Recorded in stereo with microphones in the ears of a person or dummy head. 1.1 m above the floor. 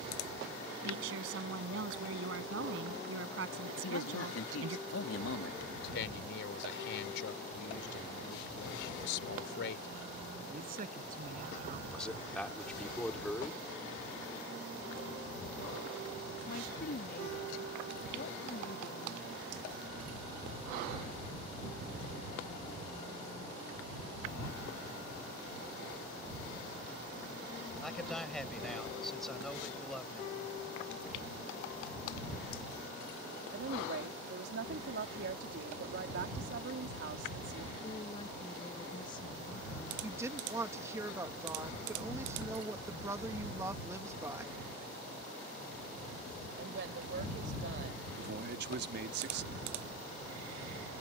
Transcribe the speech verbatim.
Make sure someone knows where you are going, your approximate schedule. He was not confused. Only a moment. Standing near with a hand truck used in manipulation of small freight. Wait a second to me. Was it that which people had heard? My pretty lady. I can die happy now, since I know that you love me. At any rate, there was nothing for Lapierre to do but ride back to Savarine's house and see who left him there with his son. You didn't want to hear about God, but only to know what the brother you love lives by. And when the work is done, the voyage was made successful.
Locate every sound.
0.8 s a woman speaking: 70° right (ahead or behind)
3.8 s a man speaking: 75° left (ahead or behind)
5.8 s a man speaking: 65° left (ahead or behind)
10.5 s a man speaking: 40° right (ahead or behind)
11.9 s a man speaking: 5° left (ahead or behind)
16.5 s a woman speaking: 55° left (ahead or behind)
27.8 s a man speaking: centre (ahead or behind)
33.5 s a woman speaking: 65° right (ahead or behind)
37.8 s a woman speaking: 25° left (ahead or behind)
40.0 s a woman speaking: 15° right (ahead or behind)
46.6 s a woman speaking: 70° right (ahead or behind)
48.2 s a man speaking: 55° right (ahead or behind)